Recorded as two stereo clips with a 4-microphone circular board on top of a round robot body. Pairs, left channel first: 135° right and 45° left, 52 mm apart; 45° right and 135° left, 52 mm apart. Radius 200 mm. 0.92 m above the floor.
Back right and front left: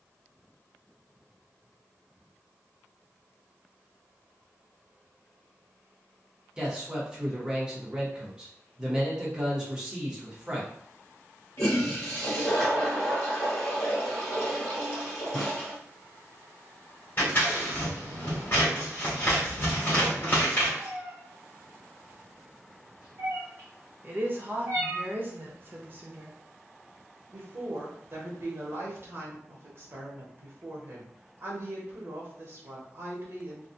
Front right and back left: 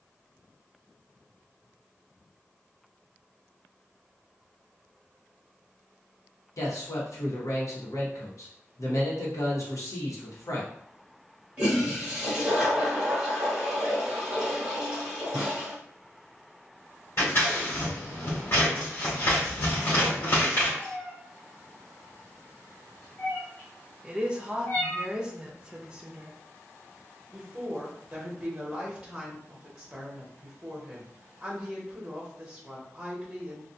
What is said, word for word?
Death swept through the ranks of the Redcoats. The men at the guns were seized with fright. It is hot in here, isn't it? Said the suitor. Before, there had been a lifetime of experiment before him, and he had put off this one idly and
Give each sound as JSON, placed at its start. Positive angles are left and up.
{"t": 6.6, "sound": "a man speaking", "azimuth_deg": -30, "distance_m": 1.1}
{"t": 11.6, "sound": "a toilet flushing", "azimuth_deg": -165, "distance_m": 0.8}
{"t": 15.3, "sound": "a snare drum", "azimuth_deg": 150, "distance_m": 0.9}
{"t": 17.2, "sound": "scissors", "azimuth_deg": -85, "distance_m": 1.3}
{"t": 20.8, "sound": "a cat meowing", "azimuth_deg": 10, "distance_m": 0.7}
{"t": 24.0, "sound": "a woman speaking", "azimuth_deg": 70, "distance_m": 1.0}
{"t": 27.3, "sound": "a woman speaking", "azimuth_deg": 60, "distance_m": 1.2}